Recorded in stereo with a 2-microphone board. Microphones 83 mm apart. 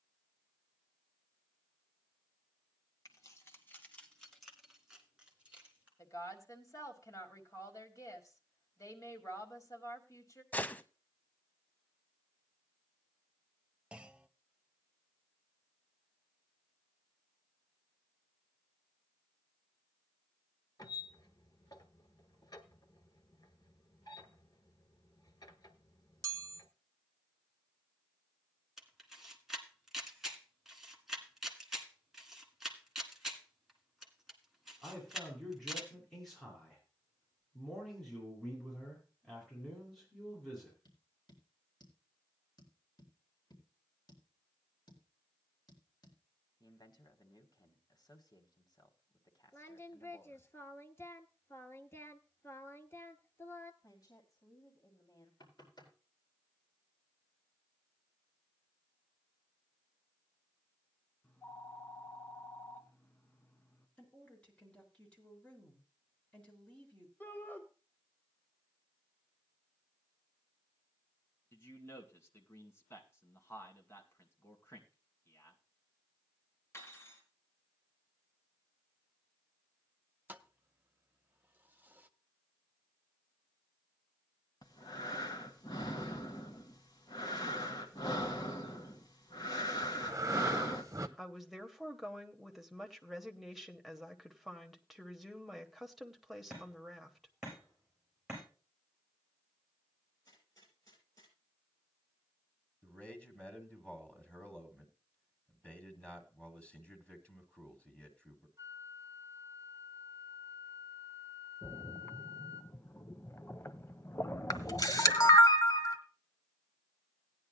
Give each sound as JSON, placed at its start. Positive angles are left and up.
{"t": 3.0, "sound": "keys jangling", "side_deg": 45, "distance_m": 1.6}
{"t": 6.0, "sound": "a woman speaking", "side_deg": 40, "distance_m": 1.6}
{"t": 10.5, "sound": "a gunshot", "side_deg": 20, "distance_m": 0.6}
{"t": 13.9, "sound": "a clunk", "side_deg": -15, "distance_m": 0.5}
{"t": 20.8, "sound": "a squeak", "side_deg": 55, "distance_m": 1.1}
{"t": 26.2, "sound": "a chime", "side_deg": -45, "distance_m": 1.1}
{"t": 28.8, "sound": "a camera shutter", "side_deg": -5, "distance_m": 1.8}
{"t": 34.8, "sound": "a man speaking", "side_deg": 5, "distance_m": 8.0}
{"t": 40.9, "sound": "tapping", "side_deg": 55, "distance_m": 4.0}
{"t": 46.6, "sound": "a man speaking", "side_deg": 55, "distance_m": 1.6}
{"t": 49.5, "sound": "singing", "side_deg": 30, "distance_m": 0.9}
{"t": 53.8, "sound": "a woman speaking", "side_deg": 50, "distance_m": 2.0}
{"t": 55.4, "sound": "knocking", "side_deg": 55, "distance_m": 4.5}
{"t": 61.2, "sound": "a phone ringing", "side_deg": 20, "distance_m": 1.7}
{"t": 64.0, "sound": "a woman speaking", "side_deg": 15, "distance_m": 4.5}
{"t": 67.2, "sound": "a shout", "side_deg": 25, "distance_m": 1.1}
{"t": 71.5, "sound": "a man speaking", "side_deg": 30, "distance_m": 2.5}
{"t": 76.7, "sound": "cutlery clinking", "side_deg": 30, "distance_m": 3.5}
{"t": 80.3, "sound": "a thud", "side_deg": -25, "distance_m": 0.6}
{"t": 84.6, "sound": "breathing", "side_deg": 55, "distance_m": 1.7}
{"t": 89.8, "sound": "breathing", "side_deg": -40, "distance_m": 0.7}
{"t": 91.2, "sound": "a woman speaking", "side_deg": 0, "distance_m": 1.0}
{"t": 96.5, "sound": "hammering", "side_deg": -10, "distance_m": 8.5}
{"t": 100.2, "sound": "a gunshot", "side_deg": 40, "distance_m": 6.5}
{"t": 102.8, "sound": "a man speaking", "side_deg": 10, "distance_m": 1.6}
{"t": 108.6, "sound": "a flute", "side_deg": -35, "distance_m": 1.7}
{"t": 111.6, "sound": "a splash", "side_deg": 30, "distance_m": 0.6}
{"t": 114.5, "sound": "a camera shutter", "side_deg": 50, "distance_m": 1.4}